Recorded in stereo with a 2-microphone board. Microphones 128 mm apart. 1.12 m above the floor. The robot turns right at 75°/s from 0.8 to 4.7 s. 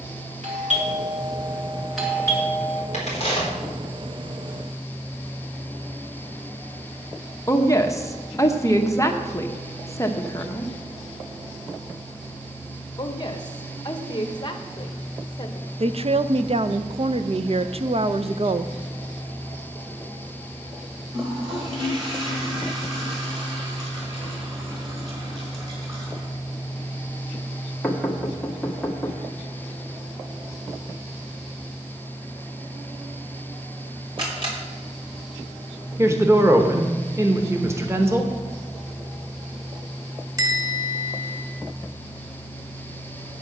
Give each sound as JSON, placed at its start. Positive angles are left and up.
{"t": 0.4, "sound": "a doorbell", "azimuth_deg": -90, "distance_m": 3.0}
{"t": 2.9, "sound": "a crack", "side_deg": 70, "distance_m": 4.0}
{"t": 7.5, "sound": "a woman speaking", "side_deg": 25, "distance_m": 0.9}
{"t": 13.0, "sound": "a woman speaking", "side_deg": 35, "distance_m": 1.3}
{"t": 15.8, "sound": "a woman speaking", "side_deg": -50, "distance_m": 0.5}
{"t": 21.1, "sound": "a toilet flushing", "side_deg": -40, "distance_m": 3.5}
{"t": 27.8, "sound": "knocking", "side_deg": 10, "distance_m": 1.5}
{"t": 34.2, "sound": "a camera shutter", "side_deg": -45, "distance_m": 3.5}
{"t": 36.0, "sound": "a woman speaking", "side_deg": -20, "distance_m": 1.0}
{"t": 40.4, "sound": "a bell", "side_deg": -30, "distance_m": 1.8}